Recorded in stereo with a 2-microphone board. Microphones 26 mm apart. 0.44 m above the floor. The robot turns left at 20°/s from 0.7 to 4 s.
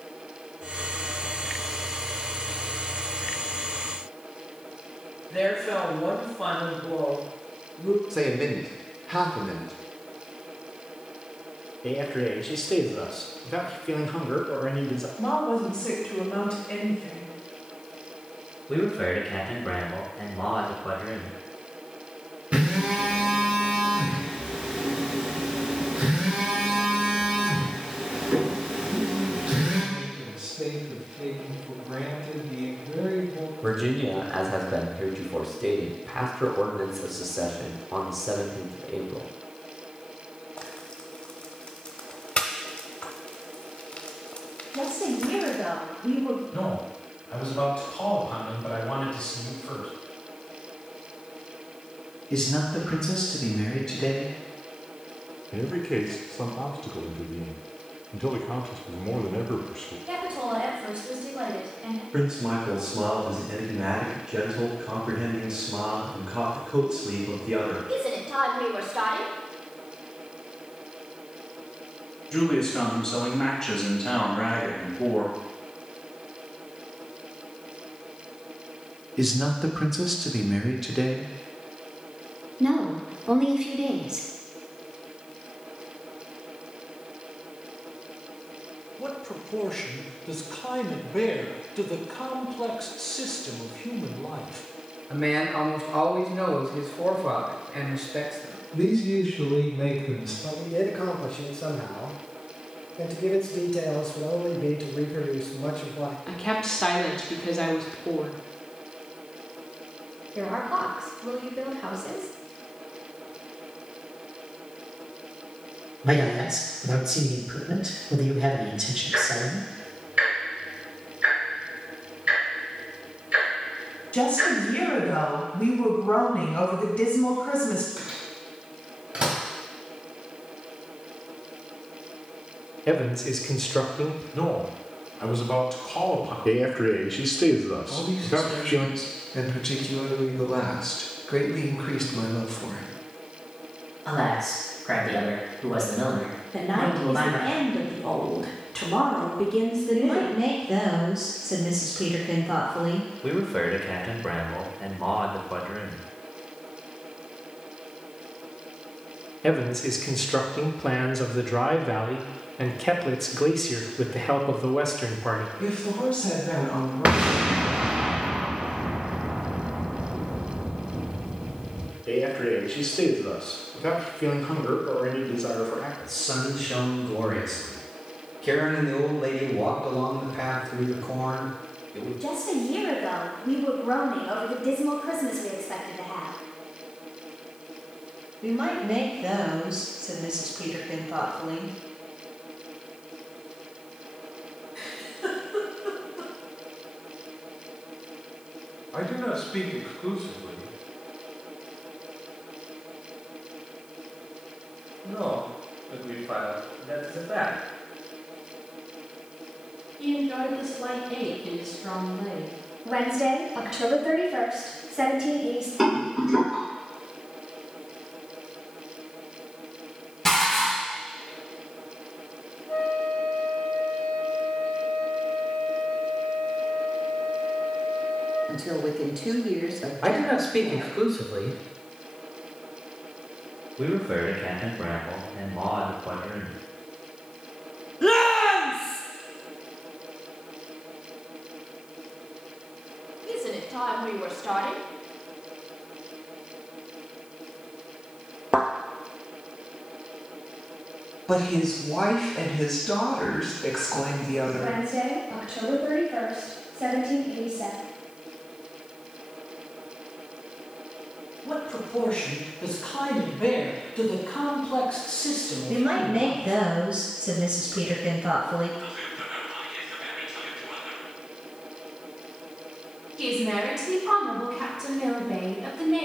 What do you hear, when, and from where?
5.3 s a woman speaking: 10° left (ahead or behind), 2.5 m
8.1 s a man speaking: 10° right (ahead or behind), 0.8 m
11.8 s a man speaking: 15° left (ahead or behind), 0.9 m
15.2 s a woman speaking: 45° left (ahead or behind), 1.9 m
18.7 s a man speaking: 30° left (ahead or behind), 1.6 m
22.5 s a phone buzzing: 80° right, 2.5 m
28.8 s a man speaking: 35° right (ahead or behind), 2 m
33.6 s a man speaking: 5° right (ahead or behind), 1.0 m
40.6 s frying: 55° left (ahead or behind), 0.6 m
44.7 s a woman speaking: 55° right (ahead or behind), 3.5 m
46.5 s a man speaking: 55° left (ahead or behind), 3 m
52.3 s a man speaking: 30° left (ahead or behind), 2.5 m
55.5 s a man speaking: 20° left (ahead or behind), 0.8 m
60.1 s a woman speaking: 65° right (ahead or behind), 2.5 m
62.1 s a man speaking: 40° right (ahead or behind), 1.4 m
67.9 s a woman speaking: 40° right (ahead or behind), 1.7 m
72.3 s a man speaking: 25° left (ahead or behind), 2.5 m
79.2 s a man speaking: 10° right (ahead or behind), 0.7 m
82.6 s a woman speaking: 30° right (ahead or behind), 0.9 m
89.0 s a man speaking: 15° left (ahead or behind), 1.0 m
95.1 s a man speaking: 25° right (ahead or behind), 1.3 m
98.7 s a man speaking: 10° left (ahead or behind), 1.2 m
100.4 s a man speaking: 35° left (ahead or behind), 1.2 m
106.3 s a woman speaking: 25° left (ahead or behind), 0.8 m
110.3 s a woman speaking: 30° right (ahead or behind), 1.4 m
116.0 s a man speaking: 30° right (ahead or behind), 1.4 m
119.1 s ticking: 85° right, 2.5 m
124.1 s a woman speaking: 65° left (ahead or behind), 1.8 m
128.0 s a microwave: 55° right (ahead or behind), 2 m
132.9 s a man speaking: 15° left (ahead or behind), 0.8 m
134.3 s a man speaking: 15° left (ahead or behind), 1.2 m
136.4 s a man speaking: centre (ahead or behind), 0.7 m
137.9 s a man speaking: 20° left (ahead or behind), 1.3 m
144.1 s a man speaking: 10° left (ahead or behind), 2.5 m
146.5 s a woman speaking: 15° left (ahead or behind), 1.1 m
149.9 s a woman speaking: 20° right (ahead or behind), 1.0 m
153.2 s a man speaking: centre (ahead or behind), 1.1 m
159.4 s a man speaking: 10° left (ahead or behind), 0.8 m
165.6 s a woman speaking: 65° left (ahead or behind), 2 m
167.1 s an explosion: 60° right (ahead or behind), 1.0 m
172.1 s a man speaking: 30° left (ahead or behind), 1.4 m
176.0 s a man speaking: 5° left (ahead or behind), 2.5 m
182.2 s a woman speaking: 20° left (ahead or behind), 2.5 m
188.4 s a woman speaking: 40° right (ahead or behind), 1.7 m
194.8 s a giggle: 10° right (ahead or behind), 2.5 m
198.9 s a man speaking: 25° left (ahead or behind), 1.8 m
205.0 s a man speaking: 35° right (ahead or behind), 2 m
210.0 s a woman speaking: 5° right (ahead or behind), 3 m
212.8 s a woman speaking: 30° right (ahead or behind), 3 m
215.8 s a rattle: 15° right (ahead or behind), 3.5 m
220.2 s dishes clattering: 15° left (ahead or behind), 1.8 m
222.7 s a flute: 80° left, 0.7 m
228.5 s a woman speaking: 20° right (ahead or behind), 0.8 m
230.0 s a man speaking: 5° right (ahead or behind), 0.9 m
233.8 s a man speaking: 35° right (ahead or behind), 1.0 m
238.0 s a shout: 25° left (ahead or behind), 1.0 m
243.3 s a woman speaking: 5° right (ahead or behind), 1.0 m
248.5 s a thud: 50° right (ahead or behind), 1.0 m
251.3 s a woman speaking: 10° left (ahead or behind), 2.5 m
254.6 s a woman speaking: 60° right (ahead or behind), 2 m
261.4 s a man speaking: 55° left (ahead or behind), 2.5 m
265.7 s a woman speaking: 60° right (ahead or behind), 2.5 m
268.8 s whispering: 35° right (ahead or behind), 1.5 m
273.2 s a woman speaking: 25° right (ahead or behind), 2.5 m